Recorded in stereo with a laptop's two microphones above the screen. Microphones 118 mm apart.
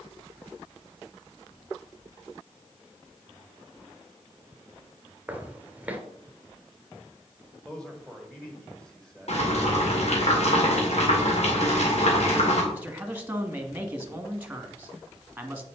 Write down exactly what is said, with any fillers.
Those are for immediate use, he said. Mister Heatherstone may make his own terms. I must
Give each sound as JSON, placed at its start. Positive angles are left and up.
{"t": 5.3, "sound": "footsteps", "side_deg": -15, "distance_m": 1.1}
{"t": 7.7, "sound": "a man speaking", "side_deg": 5, "distance_m": 2.0}
{"t": 9.3, "sound": "boiling", "side_deg": 65, "distance_m": 2.0}
{"t": 12.7, "sound": "a man speaking", "side_deg": -15, "distance_m": 1.6}